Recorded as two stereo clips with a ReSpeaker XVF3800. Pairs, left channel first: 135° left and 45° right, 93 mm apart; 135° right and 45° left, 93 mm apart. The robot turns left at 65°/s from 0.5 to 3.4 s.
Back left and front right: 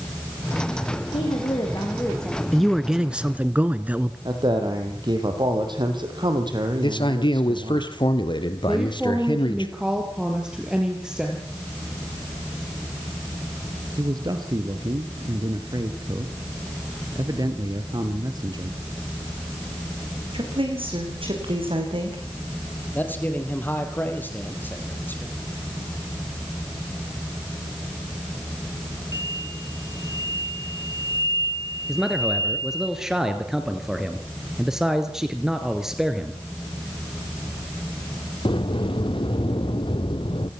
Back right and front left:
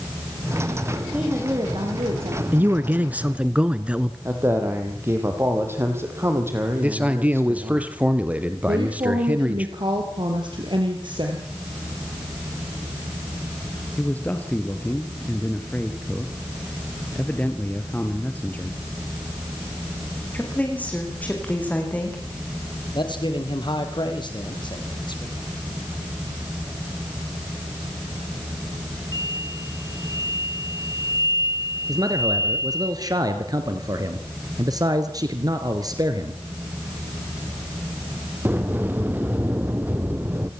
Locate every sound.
1.1 s a woman speaking: 125° left, 7.5 m; by 2.4 s 40° left, 7.5 m
2.5 s a man speaking: 50° left, 1.1 m; by 4.2 s 5° right, 1.1 m
4.2 s a man speaking: 15° right, 4.5 m
6.8 s a man speaking: 120° left, 2 m
8.7 s a woman speaking: 35° left, 3.5 m
14.0 s a man speaking: 65° right, 2 m
20.3 s a woman speaking: 60° right, 7 m
22.9 s a man speaking: 160° right, 3.5 m
29.1 s an explosion: 90° left, 5.5 m
31.9 s a man speaking: 35° left, 1.9 m
38.5 s a sliding door: 115° left, 1.3 m